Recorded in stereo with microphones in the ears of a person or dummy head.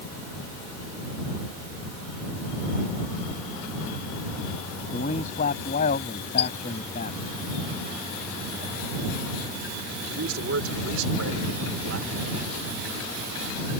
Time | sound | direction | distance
4.9 | a man speaking | 45° left (ahead or behind) | ?
6.4 | a squeak | 40° left (ahead or behind) | ?
10.1 | a man speaking | 85° right | ?